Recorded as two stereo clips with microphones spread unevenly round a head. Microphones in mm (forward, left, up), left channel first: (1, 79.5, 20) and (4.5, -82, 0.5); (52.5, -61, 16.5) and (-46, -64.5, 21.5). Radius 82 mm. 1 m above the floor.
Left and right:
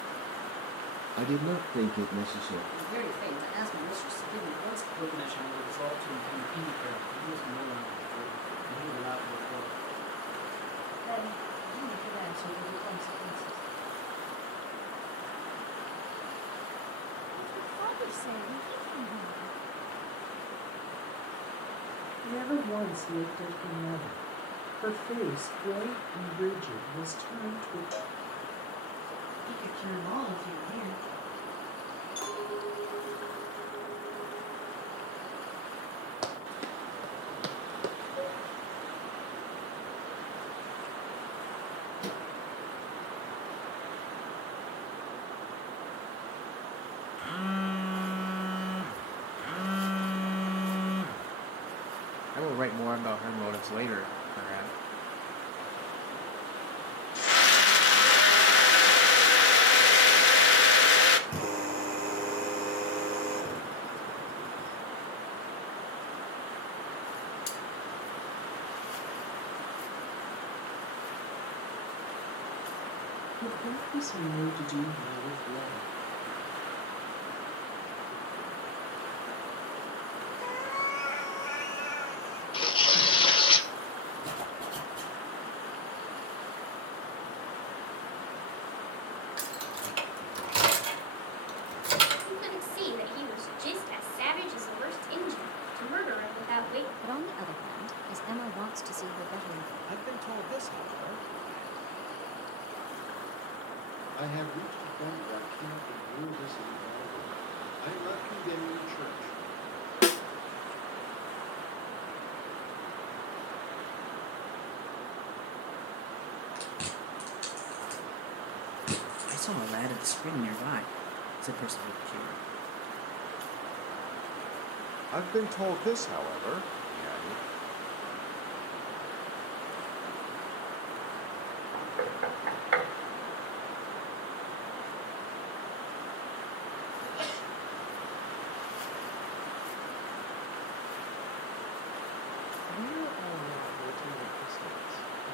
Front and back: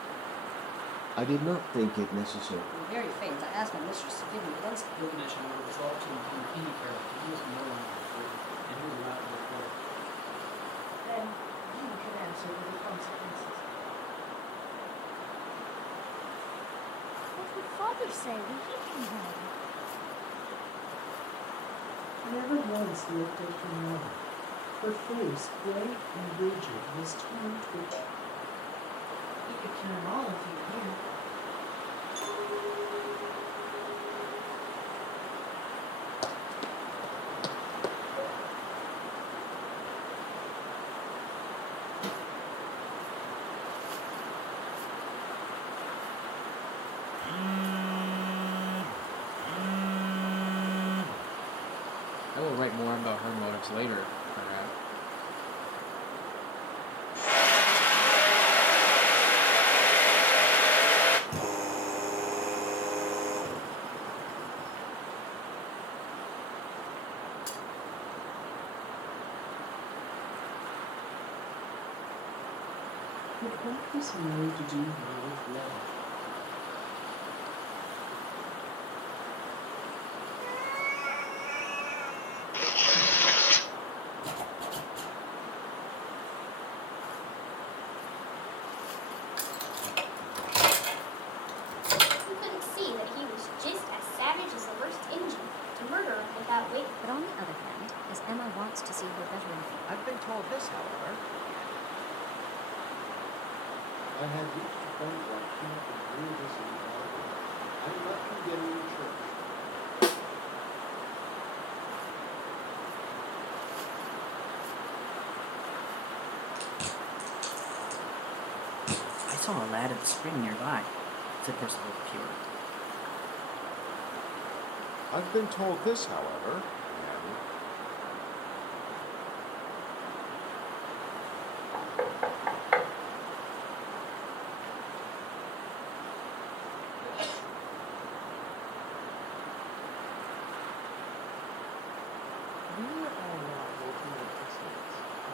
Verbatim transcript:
I did not think it necessary. It was very faint. I asked my mistress to give me one spot. Gilgamesh and would resolve to become a king character. He was no longer before, and he would not before. Then you could answer for the consequences. What would Father say when he came home? Never once looked at her mother. Her face, white and rigid, was turned toward her. You could kill them all if you could. I will write more about her motives later, perhaps. But what does more to do here with love? But on the other hand, as Emma wants to see her better. I've been told this, however. I have reached the point where I can't ignore this any longer. I am not condemning the church. I saw a lad at the spring nearby, said Percival the Pure. I've been told this, however, he added. We are all now making the distance.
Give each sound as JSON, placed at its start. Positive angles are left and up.
{"t": 1.2, "sound": "a man speaking", "azimuth_deg": -95, "distance_m": 0.8}
{"t": 2.7, "sound": "a man speaking", "azimuth_deg": -95, "distance_m": 2.5}
{"t": 4.9, "sound": "a man speaking", "azimuth_deg": -165, "distance_m": 6.0}
{"t": 11.1, "sound": "a woman speaking", "azimuth_deg": 160, "distance_m": 3.5}
{"t": 17.4, "sound": "a woman speaking", "azimuth_deg": -95, "distance_m": 1.1}
{"t": 22.2, "sound": "a woman speaking", "azimuth_deg": 10, "distance_m": 1.9}
{"t": 27.9, "sound": "a cowbell", "azimuth_deg": 35, "distance_m": 1.2}
{"t": 29.5, "sound": "a woman speaking", "azimuth_deg": -155, "distance_m": 7.5}
{"t": 32.2, "sound": "a clink", "azimuth_deg": 155, "distance_m": 2.0}
{"t": 36.2, "sound": "running footsteps", "azimuth_deg": 0, "distance_m": 2.0}
{"t": 38.2, "sound": "a cowbell", "azimuth_deg": 155, "distance_m": 3.0}
{"t": 42.0, "sound": "a microwave", "azimuth_deg": -155, "distance_m": 4.0}
{"t": 47.2, "sound": "a phone buzzing", "azimuth_deg": 180, "distance_m": 1.0}
{"t": 52.4, "sound": "a man speaking", "azimuth_deg": -20, "distance_m": 1.4}
{"t": 57.1, "sound": "a scream", "azimuth_deg": 75, "distance_m": 1.8}
{"t": 61.3, "sound": "a drill", "azimuth_deg": 170, "distance_m": 6.0}
{"t": 67.5, "sound": "cutlery clinking", "azimuth_deg": 60, "distance_m": 2.5}
{"t": 73.4, "sound": "a woman speaking", "azimuth_deg": 140, "distance_m": 2.5}
{"t": 80.4, "sound": "a cat meowing", "azimuth_deg": 165, "distance_m": 2.0}
{"t": 82.5, "sound": "tearing paper", "azimuth_deg": 50, "distance_m": 0.9}
{"t": 84.2, "sound": "a zipper", "azimuth_deg": -155, "distance_m": 6.0}
{"t": 89.4, "sound": "keys jangling", "azimuth_deg": -150, "distance_m": 2.5}
{"t": 92.2, "sound": "a woman speaking", "azimuth_deg": -130, "distance_m": 3.5}
{"t": 97.0, "sound": "a woman speaking", "azimuth_deg": -135, "distance_m": 0.7}
{"t": 99.9, "sound": "a man speaking", "azimuth_deg": -100, "distance_m": 0.8}
{"t": 104.1, "sound": "a man speaking", "azimuth_deg": 50, "distance_m": 2.5}
{"t": 110.0, "sound": "a snare drum", "azimuth_deg": 60, "distance_m": 0.8}
{"t": 116.5, "sound": "chewing", "azimuth_deg": 175, "distance_m": 6.0}
{"t": 119.2, "sound": "a man speaking", "azimuth_deg": -105, "distance_m": 1.3}
{"t": 125.1, "sound": "a man speaking", "azimuth_deg": -20, "distance_m": 1.1}
{"t": 131.7, "sound": "knocking", "azimuth_deg": -105, "distance_m": 2.5}
{"t": 137.0, "sound": "a sneeze", "azimuth_deg": -155, "distance_m": 8.0}
{"t": 142.7, "sound": "a woman speaking", "azimuth_deg": 125, "distance_m": 0.8}